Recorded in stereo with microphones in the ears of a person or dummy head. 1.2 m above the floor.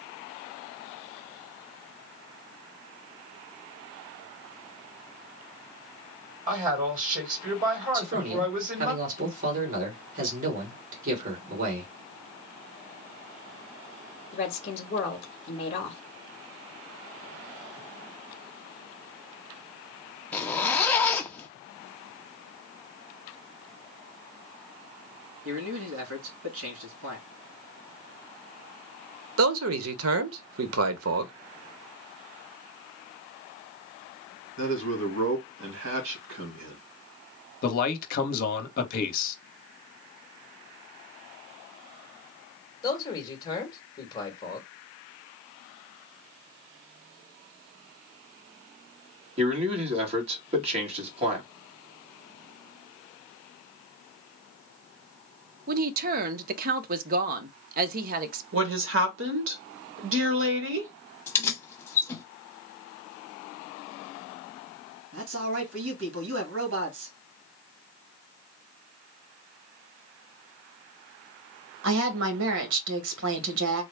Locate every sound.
6.5 s a woman speaking: 45° right (ahead or behind), 3 m
7.9 s a man speaking: 45° right (ahead or behind), 2 m
14.3 s a woman speaking: 35° left (ahead or behind), 1.1 m
20.3 s a zipper: 5° left (ahead or behind), 0.7 m
25.4 s a man speaking: 75° right (ahead or behind), 2.5 m
29.4 s a man speaking: 75° right (ahead or behind), 0.8 m
34.6 s a man speaking: 70° right (ahead or behind), 1.9 m
37.6 s a man speaking: 50° left (ahead or behind), 1.0 m
42.8 s a man speaking: 20° left (ahead or behind), 1.1 m
49.4 s a man speaking: 35° right (ahead or behind), 1.5 m
55.7 s a woman speaking: 50° right (ahead or behind), 0.7 m
58.5 s a woman speaking: 55° right (ahead or behind), 0.8 m
61.3 s keys jangling: 10° left (ahead or behind), 0.7 m
65.1 s a man speaking: 65° right (ahead or behind), 2.0 m
71.8 s a woman speaking: 70° right (ahead or behind), 1.3 m